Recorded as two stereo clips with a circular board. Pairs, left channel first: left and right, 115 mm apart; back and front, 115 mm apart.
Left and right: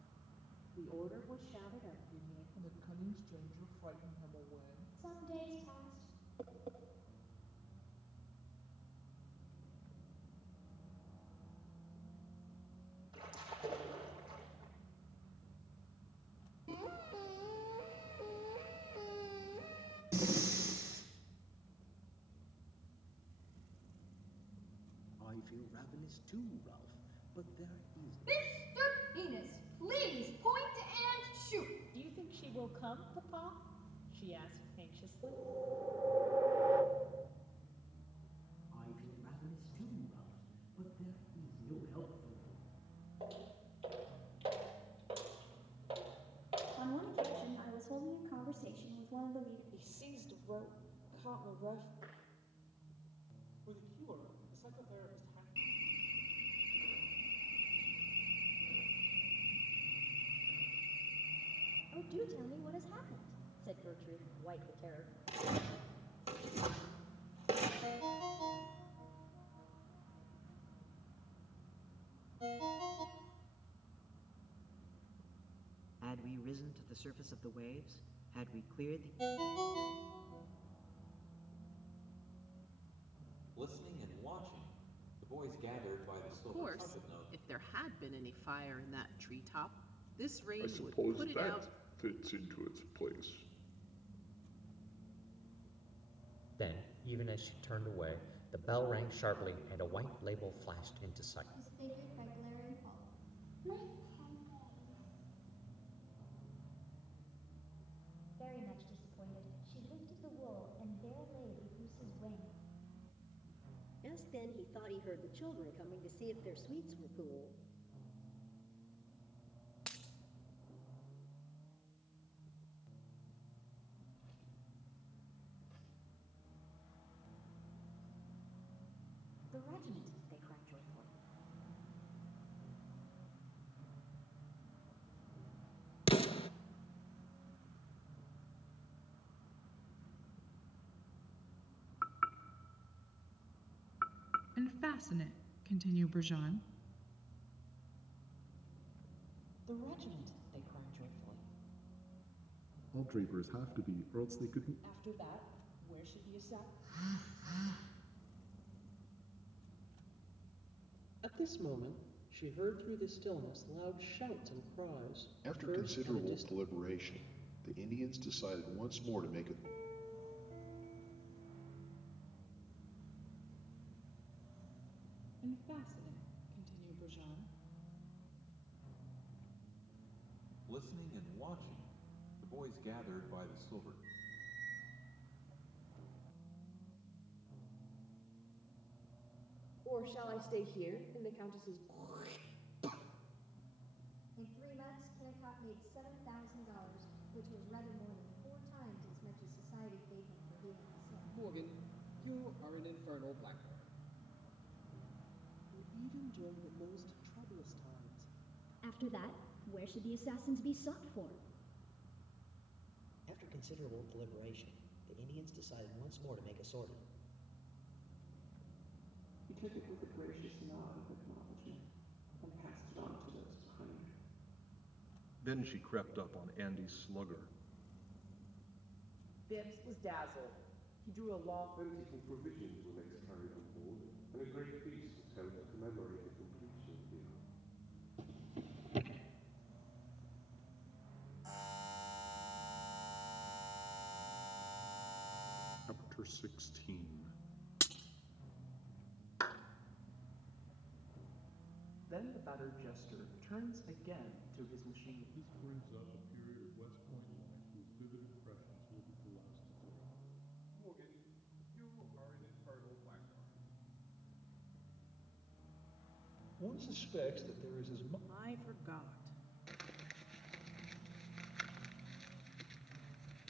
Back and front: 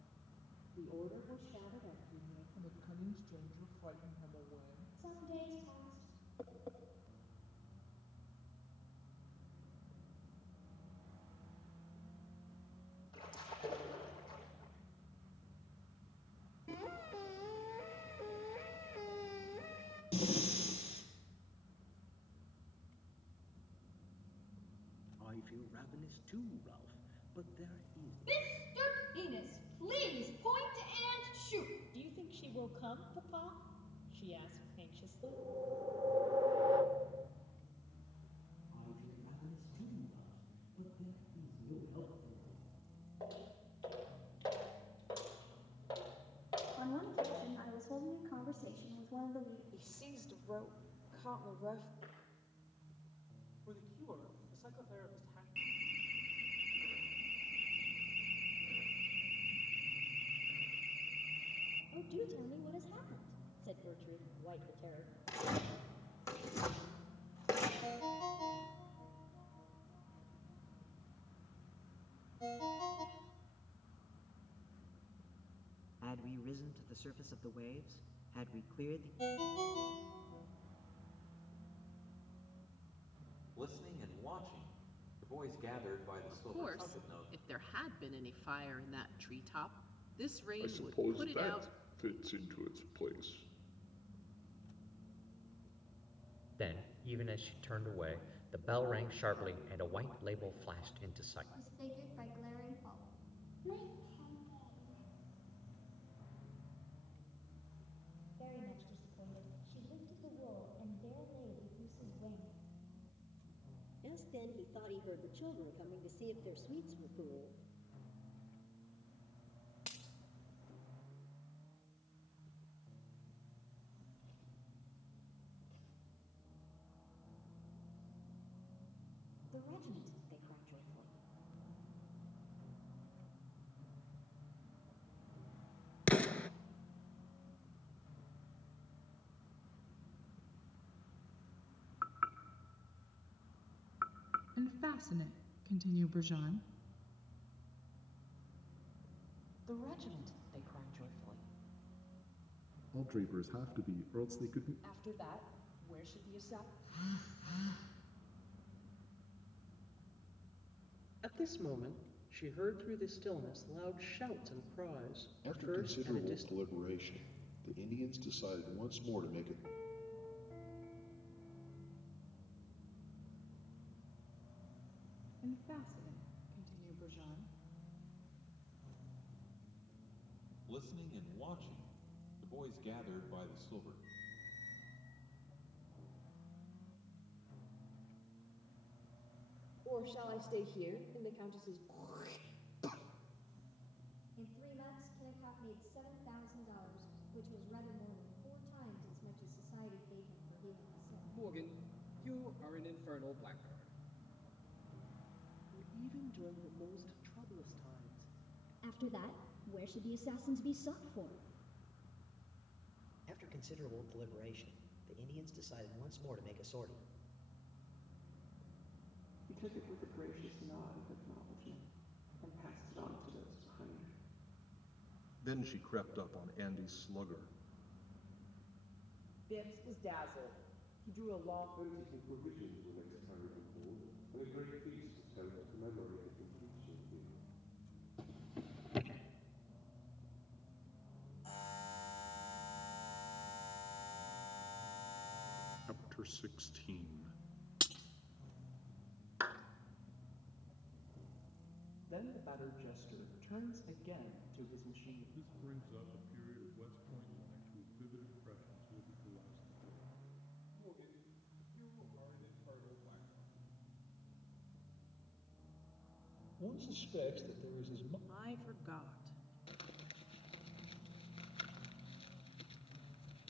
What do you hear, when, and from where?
0.8 s a woman speaking: 175° right, 4.5 m
2.5 s a woman speaking: 135° right, 6 m
5.0 s a woman speaking: 175° left, 5 m
6.4 s tapping: 120° right, 5 m
13.1 s a splash: 135° right, 5 m
16.7 s a squeak: 120° right, 2.0 m
20.1 s breathing: 155° right, 2.5 m
25.2 s a man speaking: 115° left, 1.4 m
28.3 s a shout: 155° right, 4 m
31.9 s a woman speaking: 160° right, 4.5 m
35.2 s a whoosh: 40° right, 0.9 m
38.7 s a man speaking: 175° left, 7.5 m
43.2 s footsteps: 125° right, 10 m
46.8 s a woman speaking: 120° right, 8.5 m
49.7 s a woman speaking: 90° right, 3.5 m
52.0 s tapping: 145° right, 8 m
53.7 s a man speaking: 100° right, 5.5 m
55.6 s an alarm: 85° left, 0.9 m
61.9 s a woman speaking: 165° right, 4.5 m
65.3 s tearing paper: 115° right, 4 m
67.8 s a ringtone: 125° right, 3.5 m
76.0 s a man speaking: 150° right, 1.0 m
79.2 s a ringtone: 175° right, 2.5 m
83.6 s a man speaking: 105° right, 6 m
86.3 s a woman speaking: 65° right, 1.1 m
90.6 s a man speaking: 140° left, 1.6 m
96.6 s a man speaking: 70° left, 1.6 m
101.5 s a woman speaking: 90° right, 6.5 m
103.6 s a child speaking: 140° right, 8 m
108.4 s a woman speaking: 170° left, 4 m
114.0 s a woman speaking: 170° left, 2.5 m
119.9 s a dropped coin: 175° left, 1.7 m
124.1 s keys jangling: 175° right, 9.5 m
129.5 s a woman speaking: 160° right, 7 m
136.1 s an explosion: 105° left, 0.6 m
142.0 s knocking: 30° left, 0.7 m
144.6 s a woman speaking: 5° right, 1.2 m
149.7 s a woman speaking: 95° right, 5 m
152.9 s a man speaking: 45° right, 1.8 m
154.8 s a woman speaking: 90° right, 4.5 m
156.7 s a phone buzzing: 150° right, 5 m
161.2 s a woman speaking: 95° right, 3 m
165.4 s a man speaking: 175° right, 3 m
169.6 s a piano: 85° right, 4 m
175.4 s a woman speaking: 110° right, 3 m
180.7 s a man speaking: 150° right, 3.5 m
184.0 s a squeak: 165° right, 8.5 m
189.8 s a woman speaking: 155° left, 2 m
191.9 s throat clearing: 125° right, 2.5 m
194.4 s a woman speaking: 150° right, 6 m
201.3 s a man speaking: 120° right, 2.5 m
205.7 s a woman speaking: 105° right, 3 m
208.8 s a woman speaking: 155° left, 1.7 m
213.3 s a man speaking: 95° right, 3.5 m
219.5 s a woman speaking: 110° right, 5.5 m
225.4 s a man speaking: 150° right, 1.3 m
229.5 s a woman speaking: 145° right, 7 m
231.8 s a man speaking: 165° right, 7.5 m
238.2 s a drawer: 95° right, 2 m
241.4 s a buzzer: 150° right, 5.5 m
245.9 s a man speaking: 80° left, 1.3 m
247.8 s a crack: 30° left, 0.6 m
249.4 s a clap: 55° left, 1.0 m
252.1 s a woman speaking: 155° right, 6.5 m
255.3 s a man speaking: 65° right, 2 m
260.7 s a man speaking: 160° right, 10 m
266.6 s a man speaking: 170° left, 3.5 m
268.3 s a woman speaking: 80° right, 1.5 m
269.7 s crumpling: 175° left, 0.9 m